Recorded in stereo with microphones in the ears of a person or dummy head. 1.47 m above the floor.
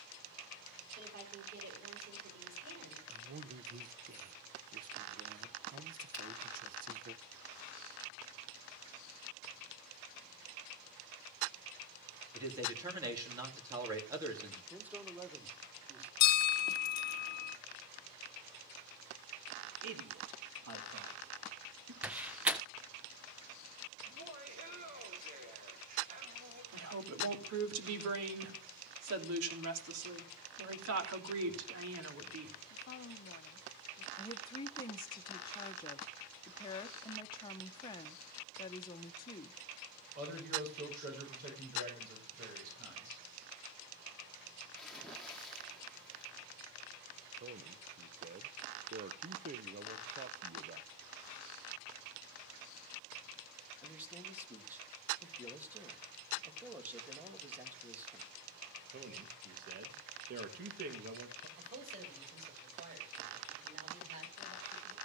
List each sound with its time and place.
1.0 s a woman speaking: 50° right (ahead or behind), 4.5 m
3.1 s a man speaking: 45° right (ahead or behind), 0.9 m
6.1 s a finger snap: 75° right (ahead or behind), 6.5 m
12.3 s a man speaking: 20° right (ahead or behind), 3.5 m
14.7 s a man speaking: 10° right (ahead or behind), 1.5 m
16.2 s a bell: 50° left (ahead or behind), 0.8 m
19.8 s a man speaking: 65° right (ahead or behind), 3 m
22.0 s a door slam: 10° right (ahead or behind), 0.6 m
24.1 s laughter: 40° right (ahead or behind), 4.5 m
26.7 s a woman speaking: 85° right, 3.5 m
32.7 s a woman speaking: 50° left (ahead or behind), 0.7 m
34.2 s a woman speaking: 20° left (ahead or behind), 0.8 m
40.1 s a man speaking: 50° right (ahead or behind), 6 m
44.8 s a splash: 5° left (ahead or behind), 2.5 m
47.4 s a man speaking: 40° right (ahead or behind), 0.9 m
53.8 s a man speaking: 10° right (ahead or behind), 2 m
58.9 s a man speaking: 50° right (ahead or behind), 2.0 m
61.6 s a man speaking: 45° right (ahead or behind), 7 m